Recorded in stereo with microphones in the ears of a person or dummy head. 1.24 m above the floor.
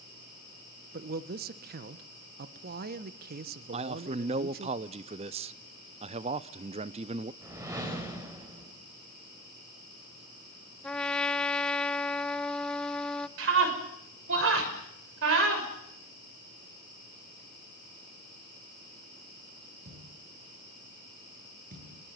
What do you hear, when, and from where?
0.9 s a man speaking: 50° right (ahead or behind), 1.1 m
3.7 s a man speaking: 30° right (ahead or behind), 0.6 m
7.4 s a whoosh: 15° right (ahead or behind), 4 m
10.8 s a trumpet: 5° left (ahead or behind), 0.7 m
13.4 s a scream: 80° right, 6.5 m
19.9 s a thud: 50° right (ahead or behind), 9 m